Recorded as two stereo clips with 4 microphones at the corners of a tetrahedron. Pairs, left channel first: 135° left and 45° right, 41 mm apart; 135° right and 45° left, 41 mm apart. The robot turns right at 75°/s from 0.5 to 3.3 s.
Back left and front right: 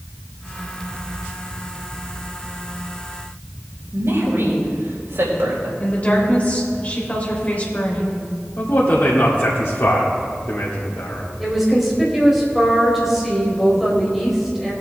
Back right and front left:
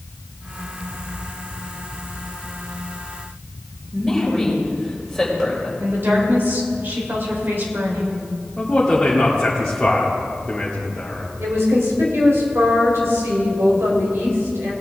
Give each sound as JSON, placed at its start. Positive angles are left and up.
{"t": 3.9, "sound": "a woman speaking", "azimuth_deg": -50, "distance_m": 4.0}
{"t": 5.8, "sound": "a woman speaking", "azimuth_deg": 80, "distance_m": 3.0}
{"t": 8.6, "sound": "a man speaking", "azimuth_deg": 150, "distance_m": 1.7}
{"t": 11.4, "sound": "a woman speaking", "azimuth_deg": 45, "distance_m": 3.5}